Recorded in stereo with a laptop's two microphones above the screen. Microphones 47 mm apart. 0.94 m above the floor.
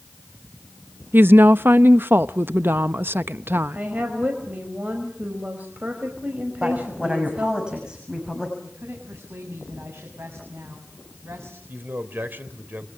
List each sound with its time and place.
1.1 s a woman speaking: 50° right (ahead or behind), 0.6 m
3.8 s a woman speaking: 35° right (ahead or behind), 5 m
6.6 s a woman speaking: 15° right (ahead or behind), 7 m
8.6 s a woman speaking: 65° right (ahead or behind), 6.5 m
11.7 s a man speaking: 45° right (ahead or behind), 3.5 m